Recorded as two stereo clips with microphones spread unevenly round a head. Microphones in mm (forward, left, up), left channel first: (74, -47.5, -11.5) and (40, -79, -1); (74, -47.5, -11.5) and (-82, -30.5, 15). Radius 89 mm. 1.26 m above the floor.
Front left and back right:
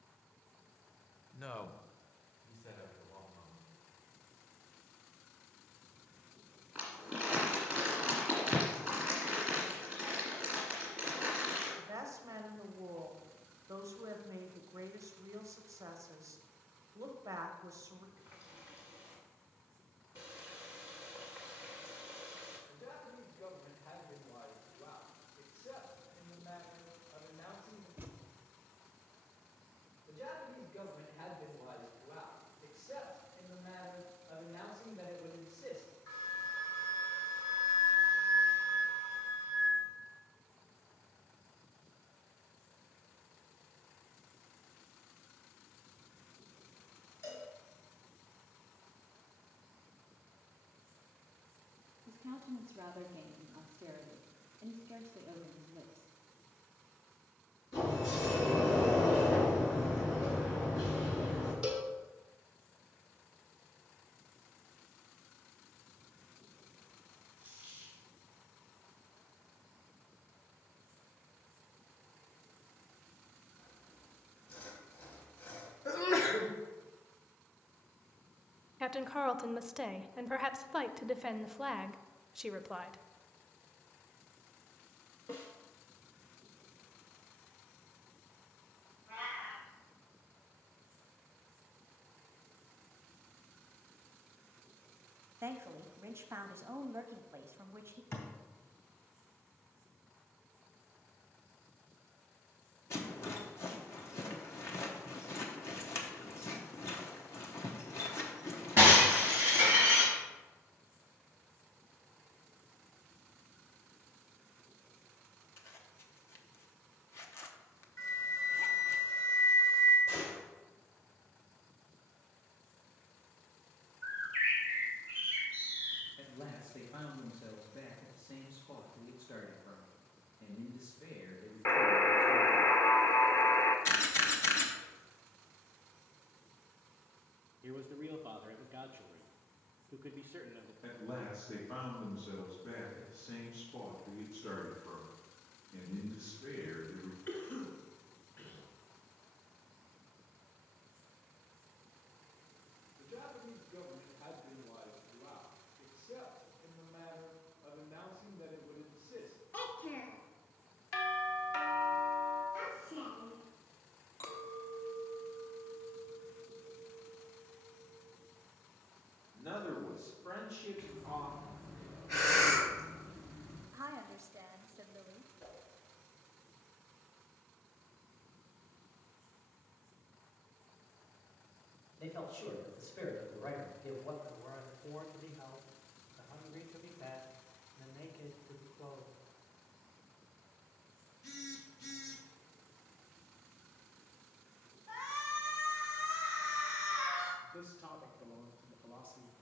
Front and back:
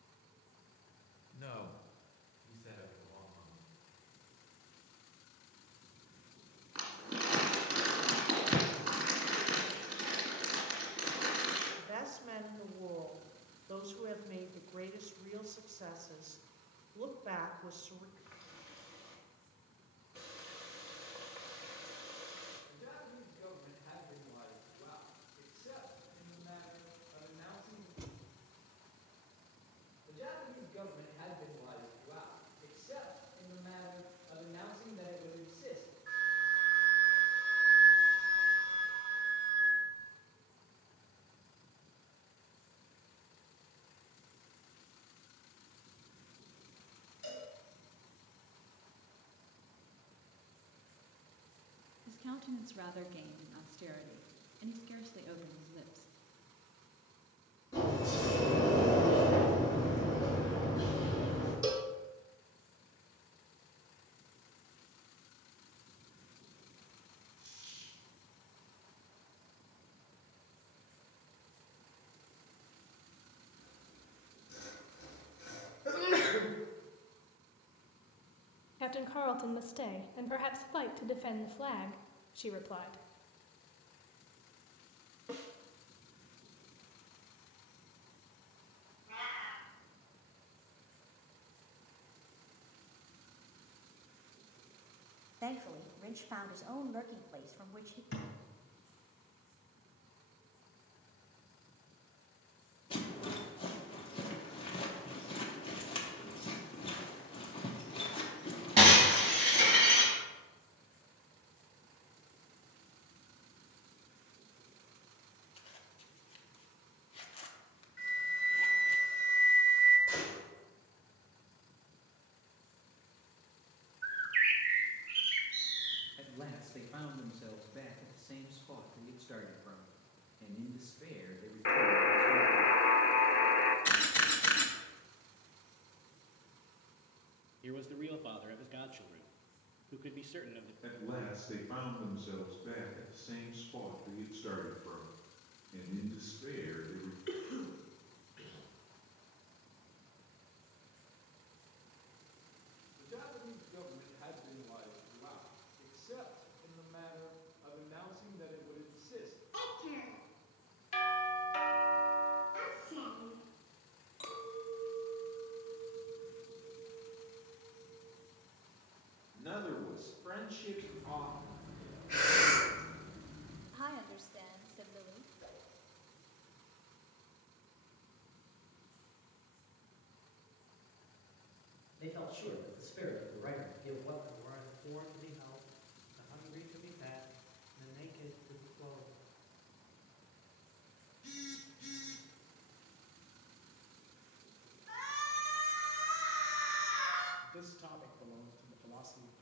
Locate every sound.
1.3 s a man speaking: 40° right, 0.6 m; by 3.7 s 30° left, 2.5 m
6.8 s crumpling: 125° left, 1.9 m
11.8 s a woman speaking: 140° right, 0.7 m
18.2 s a running tap: 95° left, 1.3 m
22.7 s a man speaking: 10° left, 1.5 m
28.0 s a thud: 135° right, 0.7 m
30.1 s a man speaking: 50° left, 3.5 m
36.1 s a flute: 90° left, 3.5 m
47.2 s a cowbell: 25° left, 3.5 m
52.1 s a woman speaking: 160° left, 0.6 m
57.7 s a sliding door: 70° left, 3 m
61.6 s a cowbell: 170° right, 0.9 m
67.4 s a dropped coin: 110° left, 2 m
73.6 s sawing: 5° left, 1.8 m
75.8 s a sneeze: 40° left, 1.2 m
78.8 s a woman speaking: 50° right, 0.5 m
85.3 s a snare drum: 95° left, 1.1 m
89.1 s a cat meowing: 115° left, 3.5 m
95.4 s a woman speaking: 110° right, 0.7 m
98.1 s a thud: 15° left, 2 m
102.9 s a rattle: 50° left, 0.9 m
108.8 s breaking glass: 110° left, 3.5 m
115.6 s a zipper: 45° left, 0.6 m
118.0 s a flute: 30° left, 2 m
120.1 s a gunshot: 95° left, 3 m
124.0 s a bird: 130° left, 1.1 m
126.2 s a man speaking: 90° left, 0.8 m
131.7 s a buzzer: 5° left, 0.8 m
133.8 s a camera shutter: 80° left, 0.6 m
137.6 s a man speaking: 175° right, 0.5 m
140.8 s a man speaking: 75° left, 2 m
147.3 s a cough: 5° left, 2.5 m
153.0 s a man speaking: 100° left, 1.3 m
159.5 s a child speaking: 5° right, 1.8 m
160.9 s a doorbell: 40° left, 1.6 m
162.5 s a child speaking: 80° left, 1.8 m
164.2 s a clink: 40° left, 0.8 m
169.3 s a man speaking: 80° left, 3 m
170.8 s breathing: 50° left, 3 m
173.7 s a woman speaking: 120° right, 0.6 m
175.4 s a whoosh: 15° left, 2 m
182.0 s a man speaking: 25° left, 2.5 m
184.2 s a man speaking: 30° left, 1.2 m
191.2 s a phone buzzing: 50° left, 1.5 m
194.9 s a shout: 95° left, 2.5 m
197.4 s a man speaking: 115° left, 1.0 m